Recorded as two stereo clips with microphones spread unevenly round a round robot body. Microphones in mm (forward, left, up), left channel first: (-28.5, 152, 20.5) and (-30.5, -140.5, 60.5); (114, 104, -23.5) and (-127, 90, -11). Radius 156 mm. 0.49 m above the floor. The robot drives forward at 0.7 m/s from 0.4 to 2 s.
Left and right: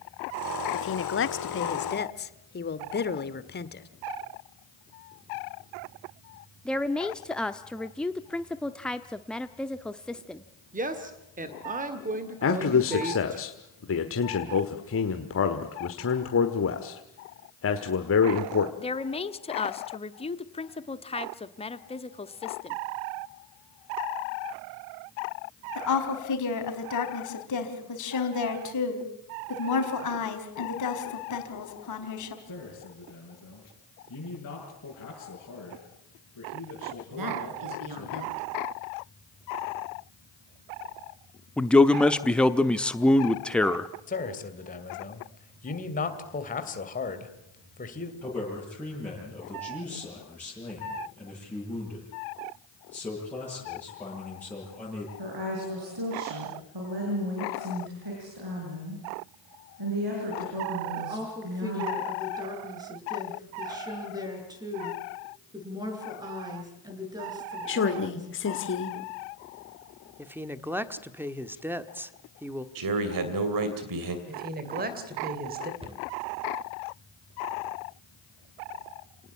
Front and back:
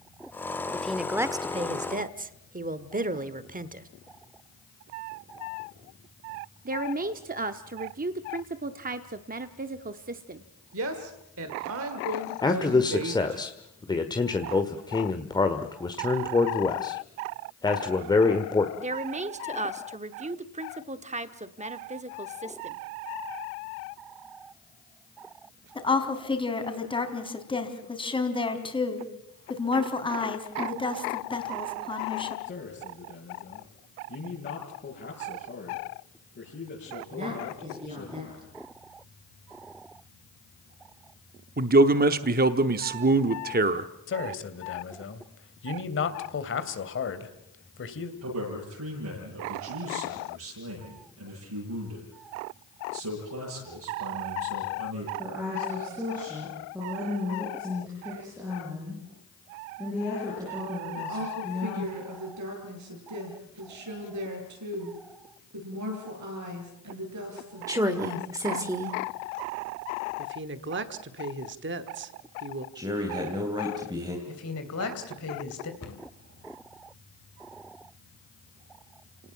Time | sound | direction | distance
0.7 | a woman speaking | 80° left | 1.1 m
6.7 | a woman speaking | 160° left | 0.8 m
10.7 | a woman speaking | 155° right | 1.8 m
12.4 | a man speaking | 70° left | 1.5 m
18.8 | a woman speaking | 135° left | 1.3 m
25.8 | a woman speaking | 70° left | 4 m
32.5 | a man speaking | 50° left | 6 m
37.1 | a woman speaking | 105° right | 6.5 m
41.6 | a man speaking | 160° left | 0.9 m
44.1 | a man speaking | 30° left | 2.5 m
48.2 | a man speaking | 175° left | 9.5 m
55.2 | a woman speaking | 90° right | 7.5 m
61.0 | a woman speaking | 170° right | 7.5 m
67.7 | a woman speaking | 110° left | 1.8 m
70.2 | a woman speaking | straight behind | 1.4 m
72.8 | a man speaking | 100° right | 2.5 m
74.3 | a woman speaking | 30° right | 3 m
75.8 | a cupboard door | 15° right | 2.5 m